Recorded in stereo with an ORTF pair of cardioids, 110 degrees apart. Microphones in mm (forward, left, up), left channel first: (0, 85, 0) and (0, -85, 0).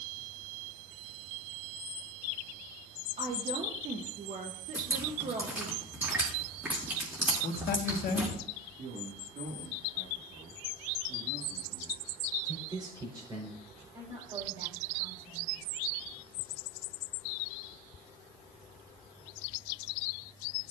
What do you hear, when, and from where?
3.2 s a woman speaking: 40° right, 1.2 m
4.8 s dripping: 10° right, 5 m
7.4 s a man speaking: 60° left, 2.0 m
8.8 s a man speaking: 50° right, 3 m
12.4 s a man speaking: 25° right, 4.5 m
13.9 s a woman speaking: 35° right, 5.5 m